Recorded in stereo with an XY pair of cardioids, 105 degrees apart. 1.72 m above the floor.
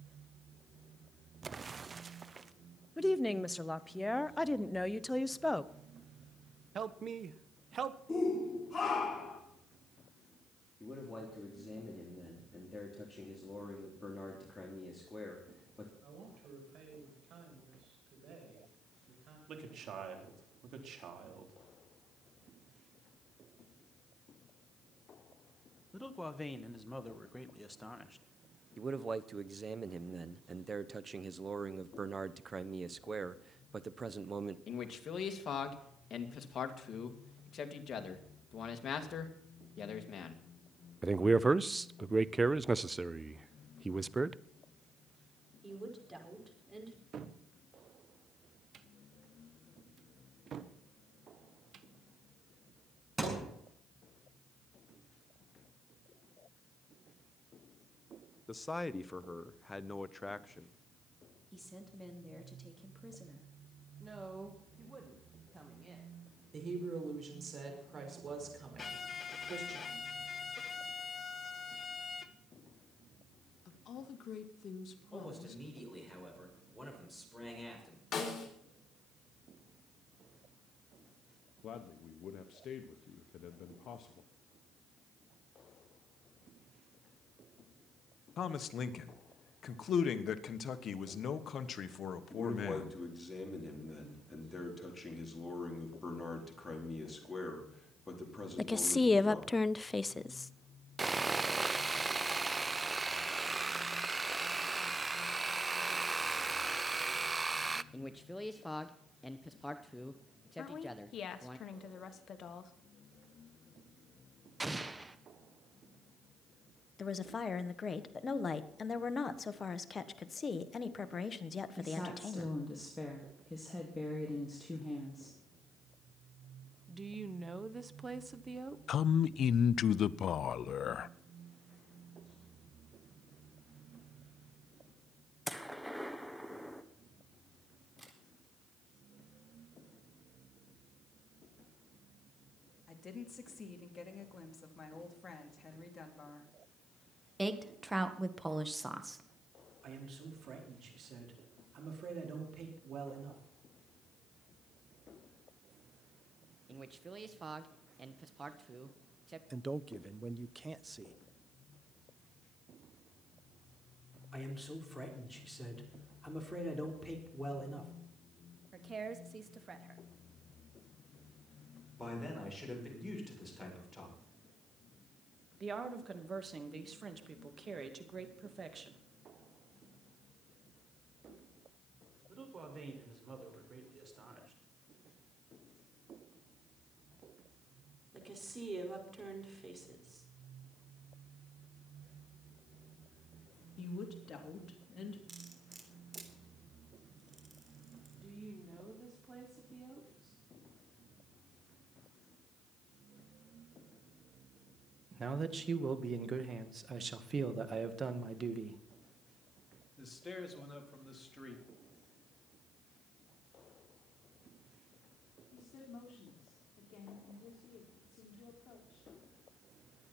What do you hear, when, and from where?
1.4 s an explosion: 30° right, 0.8 m
3.0 s a woman speaking: 10° left, 0.8 m
6.8 s a man speaking: 50° right, 1.1 m
8.1 s a shout: 35° left, 3.5 m
10.8 s a man speaking: 20° left, 3.5 m
16.0 s a man speaking: 65° right, 8.5 m
19.5 s a man speaking: 65° right, 4 m
25.9 s a man speaking: 10° left, 1.5 m
28.8 s a man speaking: 30° right, 1.0 m
34.7 s a man speaking: 50° left, 2 m
41.0 s a man speaking: 20° right, 0.7 m
45.6 s a woman speaking: 15° right, 5 m
47.1 s a cupboard door: 60° right, 1.3 m
53.2 s a thud: 10° right, 7 m
58.5 s a man speaking: 15° left, 0.9 m
61.5 s a woman speaking: straight ahead, 3 m
64.0 s a woman speaking: 25° right, 2 m
66.5 s a woman speaking: 45° right, 5 m
68.8 s a violin: 40° left, 1.2 m
73.7 s a woman speaking: 60° left, 2 m
75.1 s a man speaking: straight ahead, 5.5 m
78.1 s a snare drum: 50° left, 4.5 m
81.6 s a man speaking: 65° left, 1.2 m
88.4 s a man speaking: 55° left, 1.4 m
92.3 s a man speaking: 20° left, 4 m
98.6 s a woman speaking: 25° left, 0.6 m
101.0 s sawing: 20° right, 0.6 m
107.9 s a man speaking: 10° left, 1.0 m
110.6 s a woman speaking: 55° left, 1.7 m
114.6 s an explosion: 15° right, 1.1 m
117.0 s a woman speaking: 35° left, 1.4 m
121.8 s a woman speaking: 15° left, 2.5 m
126.9 s a woman speaking: 25° right, 1.1 m
128.9 s a man speaking: 60° left, 0.5 m
135.5 s a gunshot: straight ahead, 1.4 m
138.0 s a camera shutter: 15° right, 4 m
142.9 s a woman speaking: 35° left, 3 m
147.4 s a woman speaking: 10° right, 1.9 m
149.8 s a man speaking: 60° right, 4.5 m
156.7 s a man speaking: 30° right, 1.4 m
159.5 s a man speaking: 20° right, 0.8 m
164.3 s a man speaking: straight ahead, 4 m
168.7 s a woman speaking: 35° right, 2 m
172.0 s a man speaking: 10° left, 7.5 m
175.6 s a woman speaking: 35° right, 2.5 m
182.3 s a man speaking: 40° right, 5.5 m
188.1 s a woman speaking: 20° right, 5 m
193.8 s a woman speaking: 45° left, 3 m
195.3 s cutlery clinking: 25° right, 3 m
198.1 s a woman speaking: 25° right, 3.5 m
205.1 s a man speaking: 40° right, 2 m
210.0 s a man speaking: 20° left, 3.5 m
215.5 s a woman speaking: 60° left, 3.5 m